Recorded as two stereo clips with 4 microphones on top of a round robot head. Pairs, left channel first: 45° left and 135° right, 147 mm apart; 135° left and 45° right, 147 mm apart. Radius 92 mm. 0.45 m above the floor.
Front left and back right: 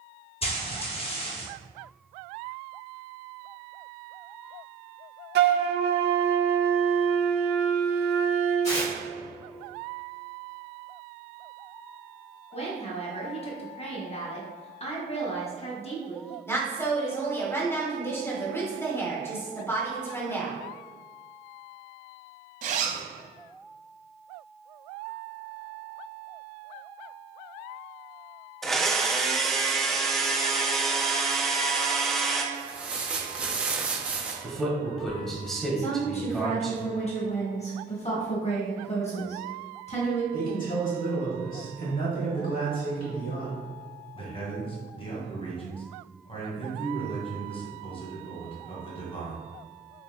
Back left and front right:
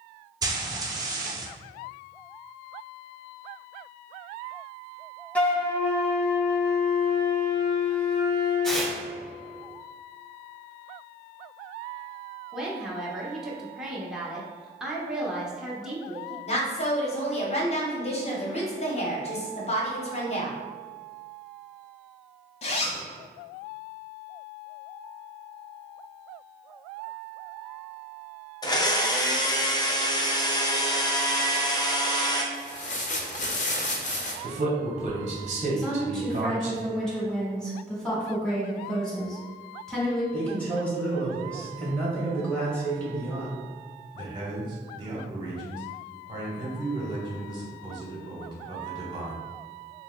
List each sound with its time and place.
0.4 s frying: 10° left, 0.9 m
5.3 s a flute: 140° right, 0.5 m
8.6 s tearing paper: 50° left, 1.7 m
12.5 s a woman speaking: 40° left, 1.0 m
16.5 s a woman speaking: 115° left, 1.1 m
22.6 s a zipper: 175° right, 0.6 m
28.6 s a blender: 130° left, 0.7 m
32.5 s tearing paper: 145° left, 0.8 m
34.4 s a man speaking: 45° right, 1.0 m
35.8 s a woman speaking: 50° left, 1.4 m
40.3 s a man speaking: 55° left, 1.9 m
44.1 s a man speaking: 10° left, 1.3 m